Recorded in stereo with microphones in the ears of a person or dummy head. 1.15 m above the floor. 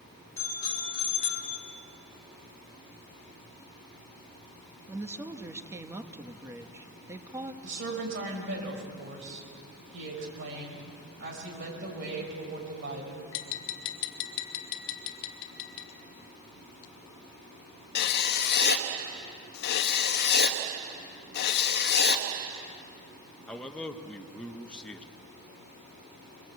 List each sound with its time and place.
0.4 s a bicycle bell: 15° left (ahead or behind), 2.5 m; by 1.6 s 55° left (ahead or behind), 1.6 m
4.9 s a woman speaking: 15° right (ahead or behind), 1.5 m
7.6 s a woman speaking: 65° right (ahead or behind), 6 m
13.3 s tapping: 70° left (ahead or behind), 1.2 m
17.9 s writing: 55° left (ahead or behind), 1.0 m
23.5 s a man speaking: 5° left (ahead or behind), 1.5 m